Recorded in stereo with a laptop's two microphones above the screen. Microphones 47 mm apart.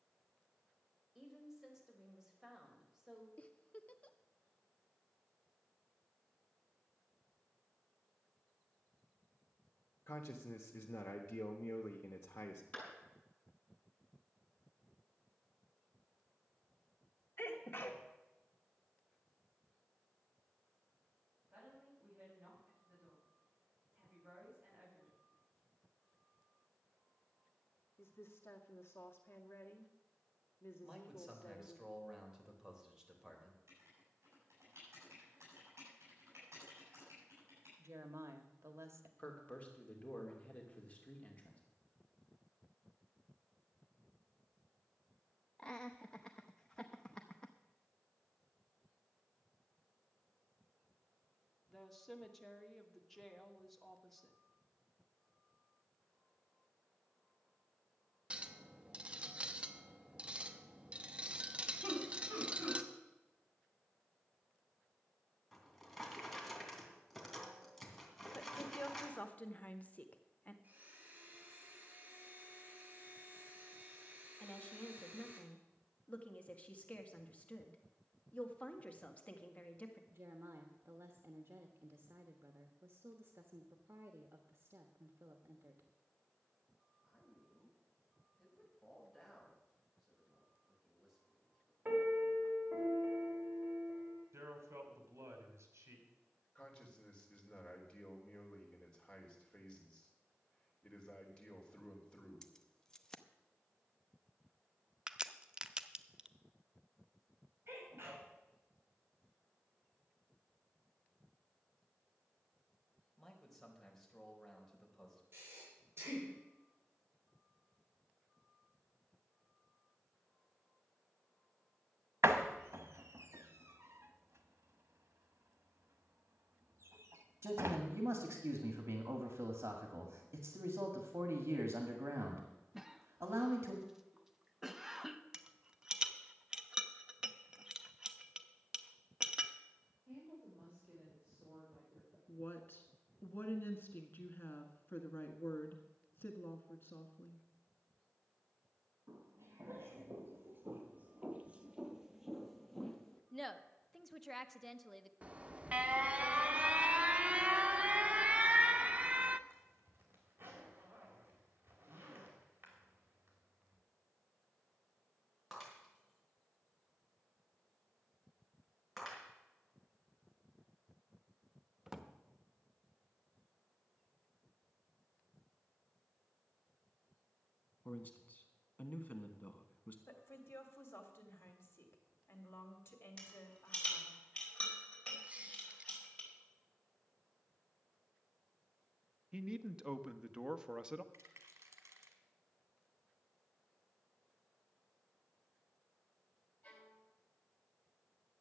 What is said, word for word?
Even since the ring was found. So Consciousness is not ideal merely in its highest. Suddenly, we heard a knock at the door. Taffy rose and opened it. Is this stuff in the saucepan ready? Missus Mike would sometimes stroll around to the postage department. Jeremiah, the less... Kirk burst through the door and headed for the street entrance. The cemetery of the jail is opposite. But Frithjof was often homesick, and, and as she answered nothing, looking as if she scarce understood, you'll find yourselves thinking very different. Jeremiah, the less energetic and decided brother, was still discussing the propriety of the step when Philip entered. I mean, it would fall down, said the monk, looking wistfully. Darrow felt the blood in his cheek. Consciousness is not ideal merely in its highest phases. It is ideal through and through. Mike would sometimes stroll around to the post. Gentlemen, you must excuse me for being over-philosophical. It's the result of forty years underground. Allow me to... Handle the musket and sword like your... What? What an instinct you have for the right word, said Lawford softly. No, things which are accidentally the... For instance, a Newfoundland dog was... But Frithjof was often homesick and longed to enter a hut. He needn't open the door for us at all.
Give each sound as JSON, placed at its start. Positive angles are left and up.
{"t": 1.1, "sound": "a woman speaking", "side_deg": -5, "distance_m": 4.0}
{"t": 3.4, "sound": "a giggle", "side_deg": 30, "distance_m": 0.7}
{"t": 10.1, "sound": "a man speaking", "side_deg": 70, "distance_m": 0.9}
{"t": 12.7, "sound": "a clap", "side_deg": 25, "distance_m": 6.5}
{"t": 17.4, "sound": "a sneeze", "side_deg": 55, "distance_m": 1.7}
{"t": 21.5, "sound": "a woman speaking", "side_deg": -30, "distance_m": 5.5}
{"t": 28.0, "sound": "a woman speaking", "side_deg": 60, "distance_m": 1.9}
{"t": 30.8, "sound": "a man speaking", "side_deg": -10, "distance_m": 3.5}
{"t": 33.7, "sound": "writing", "side_deg": -65, "distance_m": 7.5}
{"t": 37.8, "sound": "a woman speaking", "side_deg": -75, "distance_m": 1.5}
{"t": 39.2, "sound": "a man speaking", "side_deg": 30, "distance_m": 2.5}
{"t": 45.6, "sound": "laughter", "side_deg": 20, "distance_m": 0.7}
{"t": 51.7, "sound": "a woman speaking", "side_deg": 5, "distance_m": 2.0}
{"t": 58.3, "sound": "a clink", "side_deg": -25, "distance_m": 0.9}
{"t": 61.8, "sound": "laughter", "side_deg": -50, "distance_m": 6.5}
{"t": 65.5, "sound": "a drawer", "side_deg": 5, "distance_m": 2.5}
{"t": 68.3, "sound": "a woman speaking", "side_deg": 35, "distance_m": 0.8}
{"t": 70.6, "sound": "a blender", "side_deg": -40, "distance_m": 2.5}
{"t": 74.4, "sound": "a woman speaking", "side_deg": 30, "distance_m": 1.9}
{"t": 80.1, "sound": "a woman speaking", "side_deg": -70, "distance_m": 1.1}
{"t": 87.0, "sound": "a man speaking", "side_deg": 0, "distance_m": 6.5}
{"t": 91.8, "sound": "a piano", "side_deg": -35, "distance_m": 4.0}
{"t": 94.3, "sound": "a man speaking", "side_deg": -75, "distance_m": 2.5}
{"t": 96.5, "sound": "a man speaking", "side_deg": 20, "distance_m": 3.5}
{"t": 102.4, "sound": "keys jangling", "side_deg": 15, "distance_m": 0.7}
{"t": 105.1, "sound": "a crack", "side_deg": -20, "distance_m": 0.6}
{"t": 107.7, "sound": "a sneeze", "side_deg": -55, "distance_m": 7.0}
{"t": 113.2, "sound": "a man speaking", "side_deg": 10, "distance_m": 4.0}
{"t": 115.3, "sound": "breathing", "side_deg": -55, "distance_m": 7.0}
{"t": 122.2, "sound": "a door slam", "side_deg": -75, "distance_m": 1.2}
{"t": 127.4, "sound": "a man speaking", "side_deg": -75, "distance_m": 1.7}
{"t": 132.7, "sound": "a cough", "side_deg": -10, "distance_m": 0.7}
{"t": 135.3, "sound": "a rattle", "side_deg": -15, "distance_m": 0.9}
{"t": 140.1, "sound": "a woman speaking", "side_deg": -30, "distance_m": 3.5}
{"t": 142.3, "sound": "a woman speaking", "side_deg": 50, "distance_m": 1.6}
{"t": 149.1, "sound": "footsteps", "side_deg": -65, "distance_m": 2.0}
{"t": 153.3, "sound": "a woman speaking", "side_deg": 5, "distance_m": 0.9}
{"t": 155.2, "sound": "an alarm", "side_deg": -25, "distance_m": 0.6}
{"t": 159.5, "sound": "a zipper", "side_deg": -50, "distance_m": 3.0}
{"t": 165.5, "sound": "breaking glass", "side_deg": 0, "distance_m": 6.0}
{"t": 171.9, "sound": "a drawer", "side_deg": -10, "distance_m": 1.1}
{"t": 177.8, "sound": "a man speaking", "side_deg": 40, "distance_m": 1.2}
{"t": 180.1, "sound": "a woman speaking", "side_deg": 65, "distance_m": 2.0}
{"t": 183.2, "sound": "a rattle", "side_deg": 20, "distance_m": 4.5}
{"t": 185.2, "sound": "a squeak", "side_deg": -30, "distance_m": 1.1}
{"t": 189.3, "sound": "a man speaking", "side_deg": -15, "distance_m": 0.9}
{"t": 191.1, "sound": "a rattle", "side_deg": -80, "distance_m": 1.5}
{"t": 196.6, "sound": "a violin", "side_deg": 35, "distance_m": 4.5}